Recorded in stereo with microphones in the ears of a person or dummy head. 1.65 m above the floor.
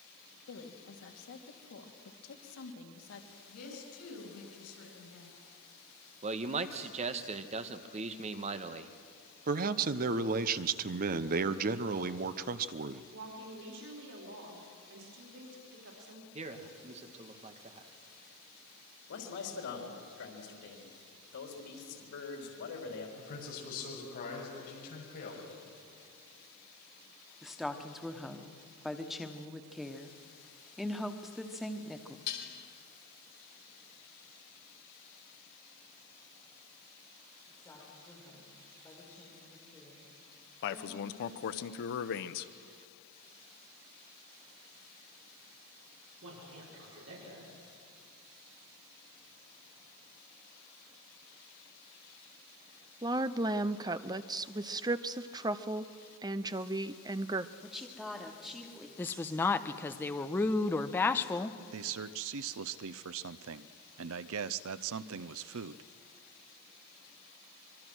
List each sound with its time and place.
0.5 s a woman speaking: 80° left, 3 m
3.5 s a woman speaking: 85° left, 9 m
6.2 s a man speaking: 30° right (ahead or behind), 1.2 m
9.5 s a man speaking: 40° right (ahead or behind), 0.8 m
13.1 s a woman speaking: 80° right, 4 m
16.3 s a man speaking: 30° right (ahead or behind), 1.9 m
19.1 s a man speaking: 75° left (ahead or behind), 3.5 m
23.2 s a man speaking: 55° left (ahead or behind), 7 m
27.4 s a woman speaking: 5° right (ahead or behind), 1.1 m
32.3 s dishes clattering: 55° left (ahead or behind), 3.5 m
37.5 s a woman speaking: 15° left (ahead or behind), 5.5 m
40.6 s a man speaking: 55° left (ahead or behind), 0.9 m
46.2 s a man speaking: 70° right (ahead or behind), 6 m
53.0 s a woman speaking: 20° right (ahead or behind), 0.6 m
57.6 s a woman speaking: 5° left (ahead or behind), 3 m
59.0 s a woman speaking: 15° left (ahead or behind), 1.0 m
61.7 s a man speaking: 80° right, 0.7 m